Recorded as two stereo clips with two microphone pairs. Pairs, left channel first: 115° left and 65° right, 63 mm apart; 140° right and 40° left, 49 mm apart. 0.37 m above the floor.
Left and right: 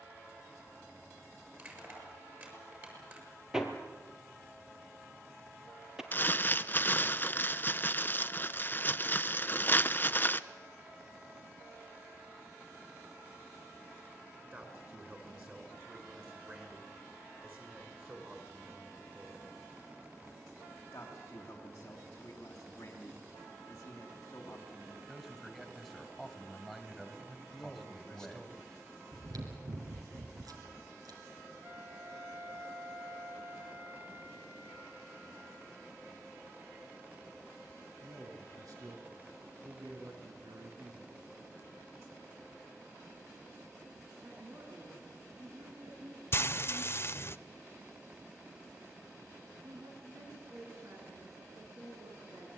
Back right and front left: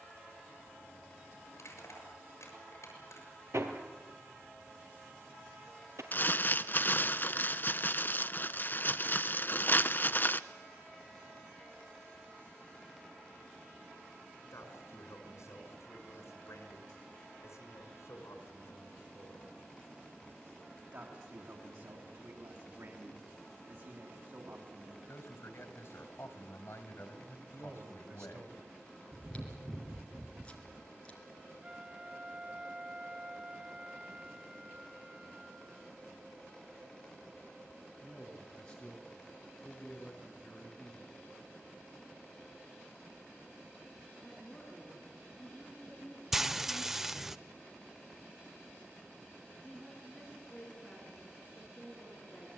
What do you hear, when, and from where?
1.5 s crushing: 120° right, 7 m
3.5 s hammering: 15° left, 2 m
6.1 s crumpling: 170° left, 0.6 m
14.5 s a man speaking: 125° right, 5 m
20.9 s a man speaking: 60° left, 4 m
25.1 s a man speaking: 150° right, 2.5 m
27.5 s a man speaking: 40° left, 1.9 m
29.1 s chewing: 75° right, 3 m
31.6 s a flute: 10° right, 2.5 m
38.0 s a man speaking: 65° right, 5 m
44.2 s a woman speaking: 65° right, 5 m
46.3 s frying: 125° left, 0.5 m
49.6 s a woman speaking: 55° right, 5.5 m